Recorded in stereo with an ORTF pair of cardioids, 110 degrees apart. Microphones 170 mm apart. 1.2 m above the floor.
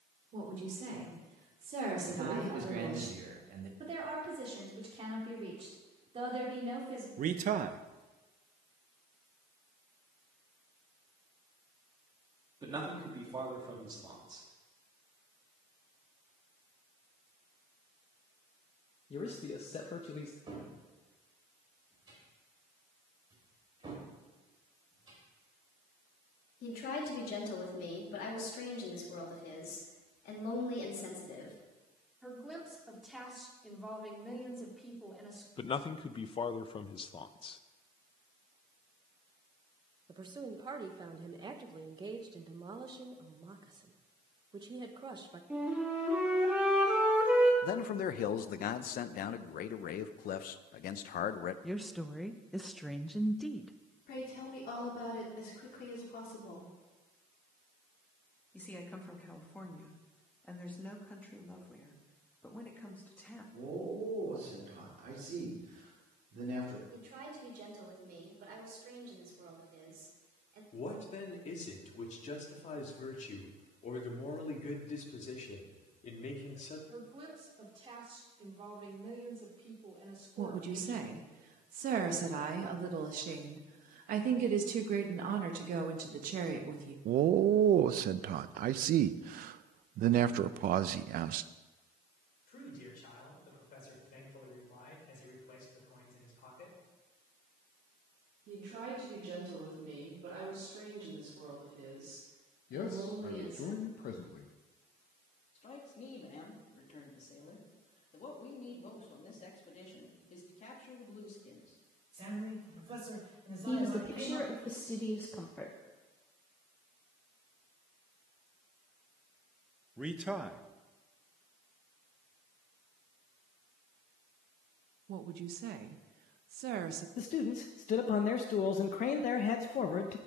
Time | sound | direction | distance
0.3 | a woman speaking | 50° right | 4 m
2.1 | a man speaking | 65° right | 2 m
3.8 | a woman speaking | 35° right | 4 m
7.2 | a man speaking | 55° right | 0.9 m
12.6 | a man speaking | 25° right | 3 m
19.1 | a man speaking | 35° left | 0.9 m
20.5 | a cupboard door | 30° right | 5 m
26.6 | a woman speaking | 65° left | 3 m
32.2 | a woman speaking | straight ahead | 3 m
35.6 | a man speaking | 30° left | 0.6 m
40.1 | a woman speaking | 25° right | 1.3 m
45.5 | a flute | 10° right | 1.9 m
47.6 | a man speaking | 60° left | 0.7 m
51.6 | a woman speaking | straight ahead | 0.7 m
54.1 | a woman speaking | 65° left | 4 m
58.5 | a woman speaking | 10° left | 1.9 m
63.5 | a man speaking | 50° right | 4.5 m
66.9 | a woman speaking | 60° right | 4.5 m
70.7 | a man speaking | 45° left | 2 m
76.9 | a woman speaking | 35° right | 3 m
80.4 | a woman speaking | 55° right | 1.5 m
87.0 | a man speaking | 55° right | 0.6 m
92.5 | a man speaking | 60° left | 5 m
98.5 | a woman speaking | 65° right | 3.5 m
102.7 | a man speaking | 60° left | 0.9 m
105.5 | a woman speaking | 45° left | 2.5 m
112.1 | a man speaking | 35° right | 5 m
113.7 | a woman speaking | 10° left | 0.9 m
120.0 | a man speaking | 5° right | 0.9 m
125.1 | a woman speaking | 70° right | 0.9 m
127.2 | a man speaking | 50° left | 0.7 m